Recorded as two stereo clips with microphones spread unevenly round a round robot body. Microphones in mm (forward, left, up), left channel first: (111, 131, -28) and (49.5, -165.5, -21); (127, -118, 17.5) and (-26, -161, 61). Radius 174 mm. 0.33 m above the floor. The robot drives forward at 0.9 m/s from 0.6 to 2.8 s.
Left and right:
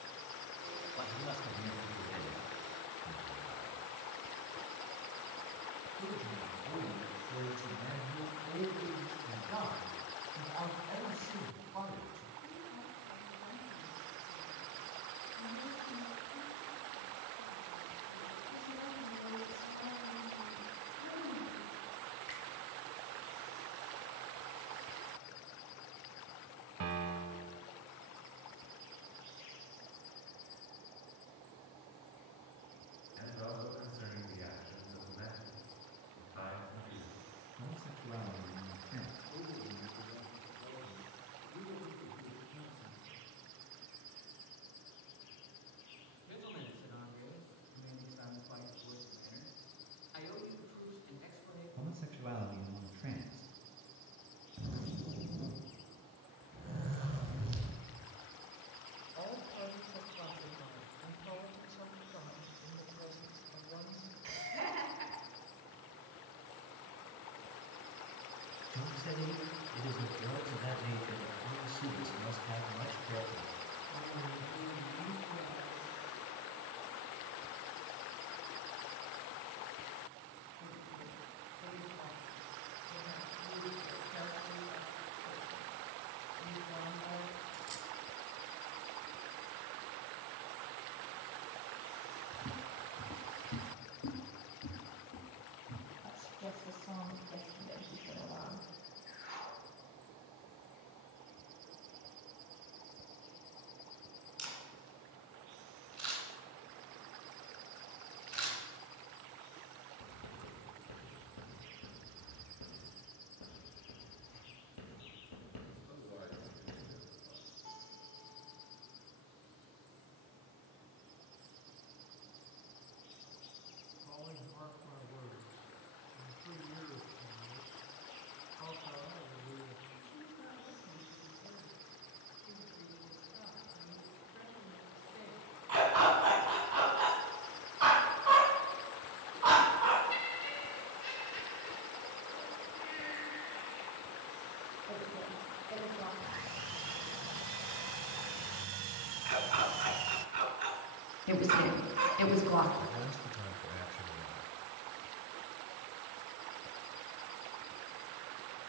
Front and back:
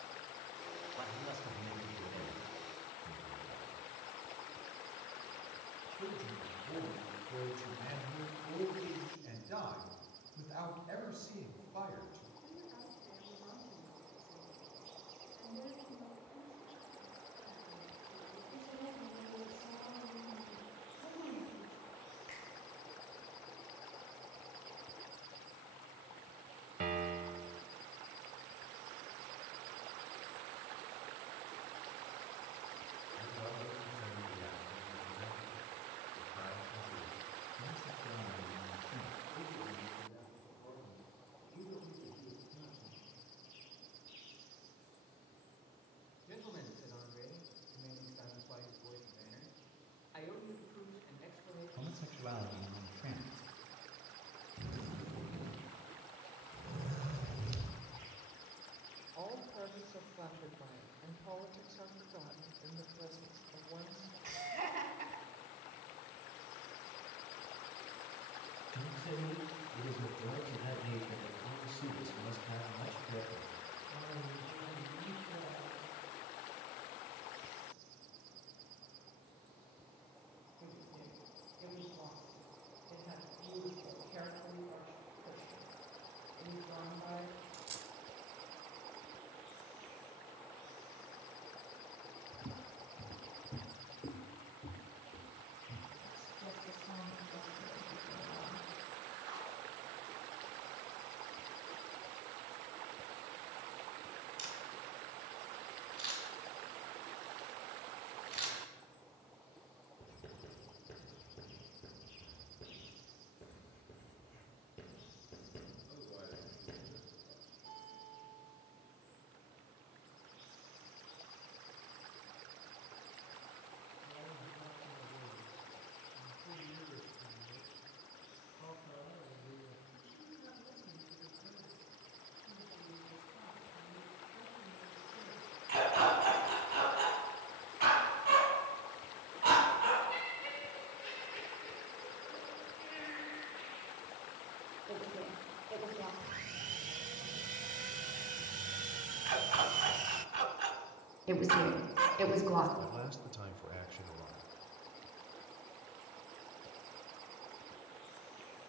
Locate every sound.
1.0 s a man speaking: 120° left, 1.0 m; by 3.9 s 170° left, 2 m
6.0 s a man speaking: straight behind, 2 m
12.4 s a woman speaking: 95° left, 3 m
18.5 s a woman speaking: 50° left, 2.0 m
22.3 s a finger snap: 40° left, 4 m
26.8 s a piano: 120° right, 0.6 m
33.2 s a man speaking: 100° left, 4.5 m
37.6 s a man speaking: 165° right, 2.5 m
39.3 s a man speaking: 45° left, 4 m
46.3 s a man speaking: 65° left, 1.9 m
51.8 s a man speaking: 160° right, 1.1 m
54.6 s a zipper: 160° right, 1.6 m
59.1 s a woman speaking: 125° left, 1.0 m
64.2 s laughter: 165° right, 1.4 m
68.7 s a man speaking: 20° left, 2.5 m
73.9 s a man speaking: 160° left, 5.5 m
80.6 s a woman speaking: 150° left, 1.9 m
87.5 s a dropped coin: 160° right, 0.6 m
92.3 s footsteps: 160° right, 1.6 m; by 95.9 s 65° left, 3.5 m
96.0 s a woman speaking: 15° left, 2 m
99.1 s a whoosh: 145° left, 1.3 m
104.4 s a camera shutter: 165° left, 2.5 m
110.0 s writing: 80° left, 4 m
115.9 s a man speaking: 30° left, 4.5 m
117.7 s a guitar: 35° left, 3 m
124.0 s a man speaking: 10° left, 2.5 m
129.9 s a woman speaking: 30° left, 5 m
135.7 s a dog barking: straight behind, 4 m
140.1 s laughter: 65° left, 1.9 m
144.9 s a woman speaking: 150° left, 1.1 m
146.2 s sawing: 115° right, 0.5 m
149.2 s a dog barking: 170° right, 0.8 m
151.3 s a woman speaking: 115° left, 1.3 m
152.8 s a man speaking: 125° right, 0.8 m